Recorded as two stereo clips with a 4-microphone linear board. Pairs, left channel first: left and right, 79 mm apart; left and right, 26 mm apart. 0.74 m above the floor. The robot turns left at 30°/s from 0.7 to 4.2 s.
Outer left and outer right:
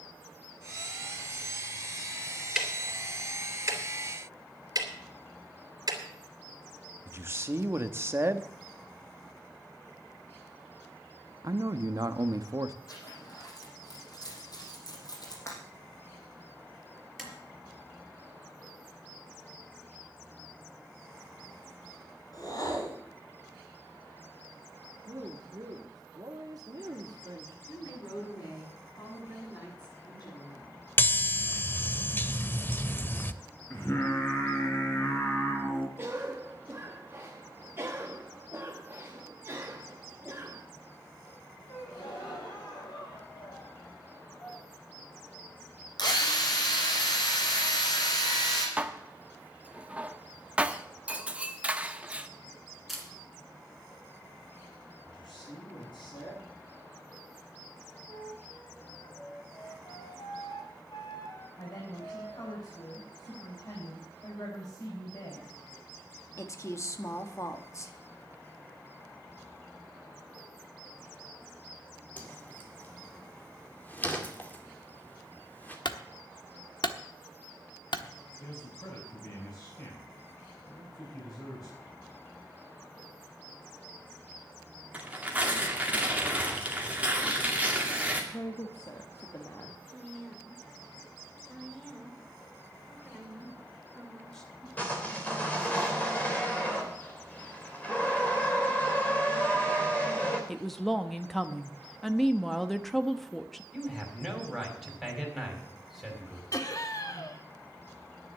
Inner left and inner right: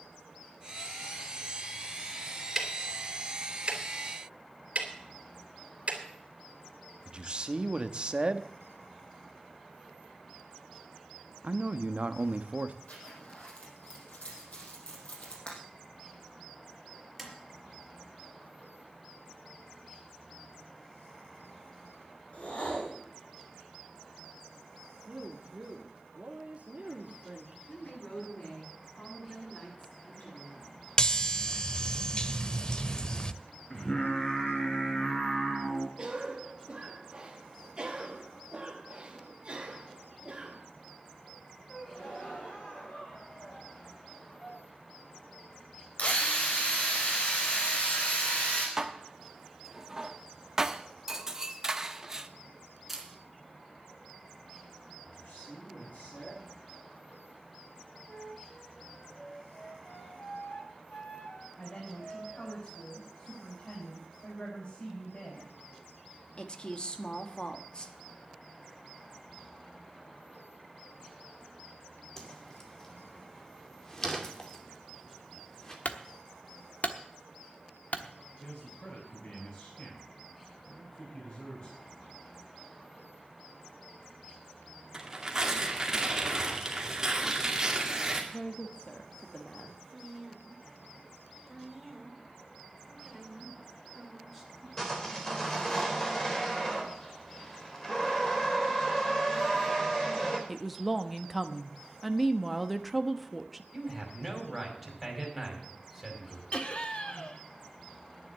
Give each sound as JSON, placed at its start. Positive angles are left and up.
{"t": 2.5, "sound": "ticking", "side_deg": -10, "distance_m": 3.0}
{"t": 7.1, "sound": "a man speaking", "side_deg": -35, "distance_m": 1.0}
{"t": 11.4, "sound": "a man speaking", "side_deg": -50, "distance_m": 0.8}
{"t": 12.9, "sound": "a zipper", "side_deg": 55, "distance_m": 4.5}
{"t": 15.5, "sound": "breaking glass", "side_deg": 45, "distance_m": 4.5}
{"t": 17.2, "sound": "tapping", "side_deg": 0, "distance_m": 4.5}
{"t": 22.3, "sound": "a whoosh", "side_deg": 55, "distance_m": 3.5}
{"t": 25.1, "sound": "a woman speaking", "side_deg": -55, "distance_m": 1.9}
{"t": 27.7, "sound": "a woman speaking", "side_deg": 60, "distance_m": 8.0}
{"t": 31.0, "sound": "a chime", "side_deg": 30, "distance_m": 0.6}
{"t": 33.7, "sound": "singing", "side_deg": 30, "distance_m": 3.0}
{"t": 36.0, "sound": "a cough", "side_deg": -30, "distance_m": 1.1}
{"t": 41.7, "sound": "a gasp", "side_deg": 75, "distance_m": 10.0}
{"t": 46.0, "sound": "a drill", "side_deg": 70, "distance_m": 4.5}
{"t": 48.8, "sound": "dishes clattering", "side_deg": -15, "distance_m": 0.8}
{"t": 52.9, "sound": "a camera shutter", "side_deg": 0, "distance_m": 3.5}
{"t": 55.0, "sound": "a man speaking", "side_deg": 85, "distance_m": 8.5}
{"t": 58.1, "sound": "a flute", "side_deg": 80, "distance_m": 5.0}
{"t": 61.6, "sound": "a woman speaking", "side_deg": 55, "distance_m": 5.0}
{"t": 66.4, "sound": "a woman speaking", "side_deg": 40, "distance_m": 1.3}
{"t": 72.2, "sound": "a whoosh", "side_deg": 25, "distance_m": 2.0}
{"t": 75.8, "sound": "a clunk", "side_deg": 75, "distance_m": 1.0}
{"t": 78.4, "sound": "a man speaking", "side_deg": 60, "distance_m": 4.5}
{"t": 84.9, "sound": "tearing paper", "side_deg": -20, "distance_m": 2.5}
{"t": 88.3, "sound": "a woman speaking", "side_deg": 45, "distance_m": 1.3}
{"t": 89.9, "sound": "a woman speaking", "side_deg": 5, "distance_m": 2.0}
{"t": 94.8, "sound": "sawing", "side_deg": 20, "distance_m": 3.5}
{"t": 100.5, "sound": "a woman speaking", "side_deg": 0, "distance_m": 0.9}
{"t": 103.7, "sound": "a man speaking", "side_deg": 0, "distance_m": 5.0}
{"t": 106.5, "sound": "laughter", "side_deg": 50, "distance_m": 1.5}